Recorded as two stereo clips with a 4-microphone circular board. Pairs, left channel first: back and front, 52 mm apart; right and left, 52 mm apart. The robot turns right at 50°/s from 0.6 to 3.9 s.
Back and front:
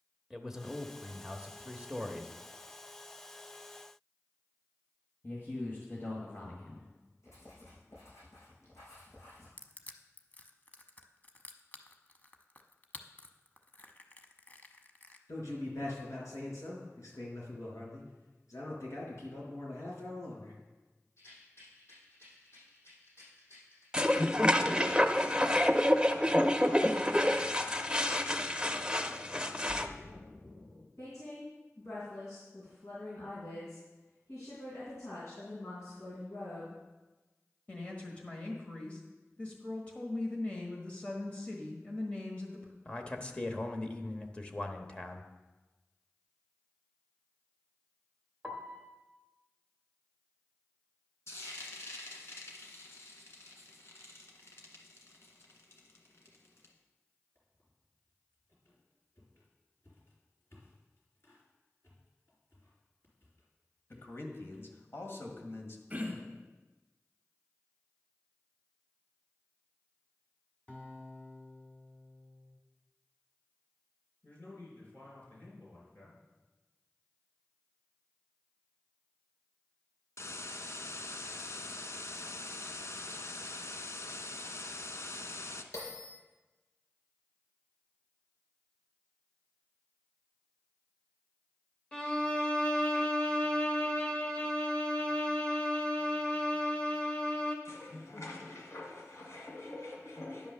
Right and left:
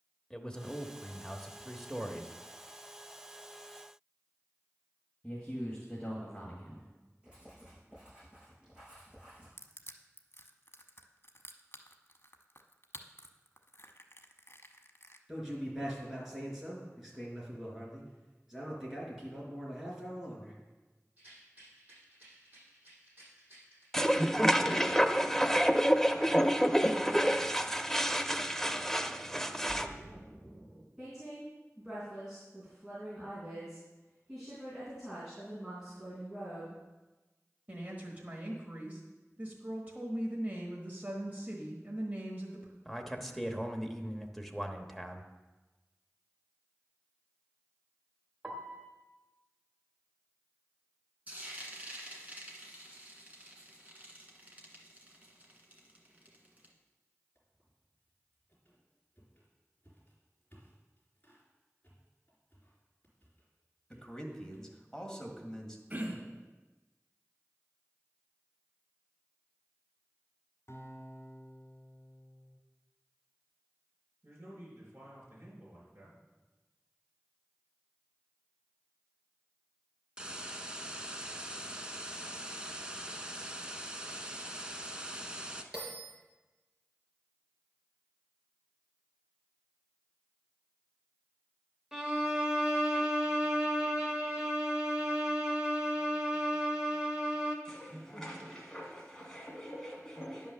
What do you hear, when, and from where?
0.3 s a man speaking: 60° right, 0.8 m; by 2.3 s 25° left, 0.8 m
5.2 s a man speaking: 160° right, 1.8 m
7.2 s writing: 160° left, 6 m
9.6 s crushing: 125° right, 0.8 m
15.3 s a man speaking: 175° left, 4 m
21.2 s a rattle: 150° left, 5.5 m
23.9 s dishes clattering: 20° right, 0.5 m
29.6 s a splash: 175° left, 5.5 m
31.0 s a woman speaking: 170° left, 3.5 m
37.7 s a woman speaking: 130° left, 1.3 m
42.9 s a man speaking: 175° right, 0.8 m
48.4 s a piano: 65° left, 1.2 m
51.3 s frying: 150° left, 1.8 m
57.4 s a squeak: 145° right, 3.5 m
63.9 s a man speaking: 165° right, 1.7 m
65.9 s throat clearing: 50° left, 2 m
70.7 s a guitar: 115° right, 1.8 m
74.2 s a man speaking: 130° left, 3.5 m
80.2 s a hiss: 165° left, 0.7 m
85.7 s a bell: 165° left, 4 m
91.9 s a violin: 145° left, 1.3 m
97.7 s dishes clattering: 170° right, 2 m